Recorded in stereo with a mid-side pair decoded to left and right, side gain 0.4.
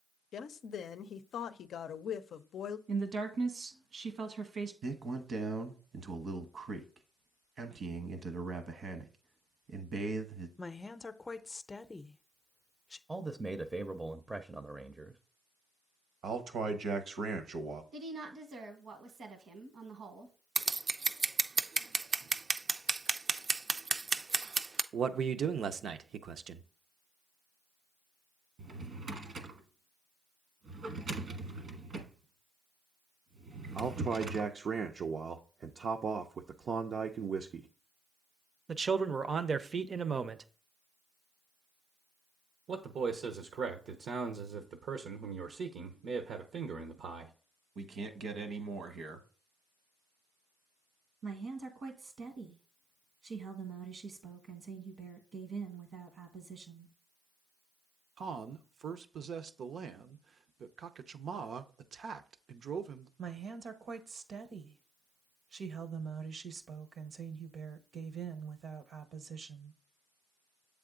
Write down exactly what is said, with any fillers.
Just then he thought he got a whiff of boiled... In the darkness, she felt her face... Nick went down into a little creek, emptying into the Rappahannock, and bathed his... My hands are quite steady. All this made a favorable impression on the Rangers. I'll try Jack's ranch a while. Did he not deserve what was said of him, on the whole? What were you doing last night? He questioned. I'll try Jack's ranch a while and top off with the Klondike and whiskey. The children were on their feet in a moment. What the boy says is correct. It sounds as if the person whom you are seeking may have had a finger in the pie. We can't get any more here. My hands are quite steady. She held them out as she spoke, and Saint Hubert gave in without opposition. Han first possessed the land, but Kakachama attacked and drove him. My hands are quite steady. She held them out as she spoke, and Saint Hubert gave in without opposition.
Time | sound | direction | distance
0.3 | a woman speaking | 65° left | 0.5 m
2.9 | a woman speaking | 65° right | 1.2 m
4.8 | a man speaking | 50° right | 0.9 m
10.6 | a woman speaking | 25° left | 0.6 m
13.1 | a man speaking | 20° right | 0.6 m
16.2 | a man speaking | 70° right | 1.0 m
17.9 | a woman speaking | 65° right | 1.1 m
20.6 | scissors | 40° right | 0.5 m
24.9 | a man speaking | 65° right | 0.6 m
28.6 | a drawer | 65° right | 1.2 m
33.8 | a man speaking | 55° right | 0.5 m
38.7 | a man speaking | 45° right | 0.6 m
42.7 | a man speaking | 65° right | 0.8 m
47.8 | a man speaking | 70° right | 1.1 m
51.2 | a woman speaking | 70° right | 1.3 m
58.2 | a man speaking | 65° right | 0.7 m
63.2 | a woman speaking | 65° right | 0.9 m